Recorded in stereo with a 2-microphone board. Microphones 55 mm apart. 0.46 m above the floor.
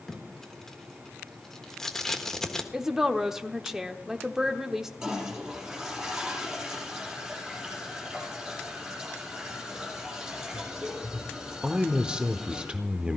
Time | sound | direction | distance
0.1 | tape being pulled | 10° left (ahead or behind) | 1.3 m
2.7 | a woman speaking | 10° right (ahead or behind) | 0.9 m
5.0 | a toilet flushing | 10° right (ahead or behind) | 8 m
11.6 | a man speaking | 20° right (ahead or behind) | 1.0 m